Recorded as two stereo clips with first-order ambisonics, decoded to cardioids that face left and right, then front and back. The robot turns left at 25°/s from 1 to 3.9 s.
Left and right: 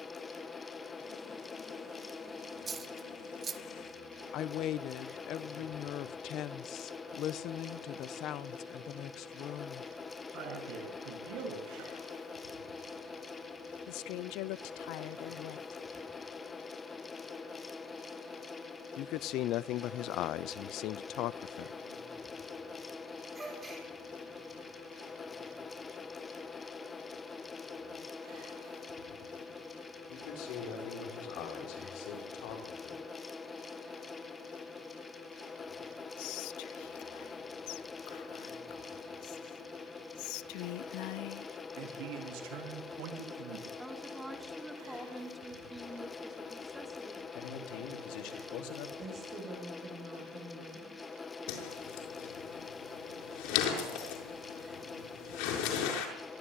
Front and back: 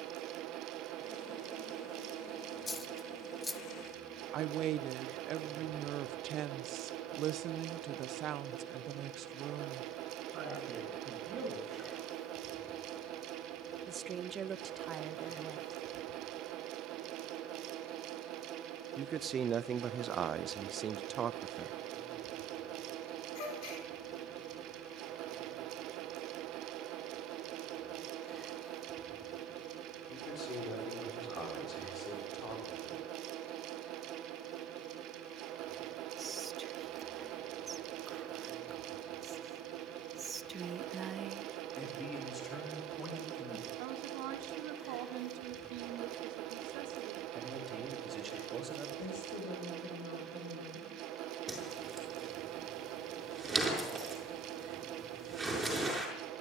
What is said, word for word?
I waited, every nerve tense, listening to the sounds in the next room. The stranger looked tired and wet. You could see nothing but his eyes, and he seemed to talk with them. You could see nothing but his eyes, and he seemed to talk with them. Street light. If he in his turn pointed to me. I was obliged to recall him to a feeling of physical necessity. And maintain a position close enough and still nothing more than me.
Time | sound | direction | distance
2.7 | a dropped coin | 50° right | 1.0 m
4.3 | a woman speaking | 135° left | 0.8 m
10.3 | a man speaking | 125° right | 7.5 m
13.9 | a woman speaking | 115° left | 0.7 m
19.0 | a man speaking | 120° left | 0.6 m
23.4 | a gasp | 15° right | 6 m
30.1 | a man speaking | 60° left | 5.5 m
36.2 | whispering | 110° left | 0.7 m
41.8 | a man speaking | 75° right | 3 m
43.8 | a woman speaking | straight behind | 2.5 m
47.4 | a man speaking | 105° left | 3 m
49.0 | a woman speaking | 30° right | 7 m
51.5 | a whoosh | 95° left | 6 m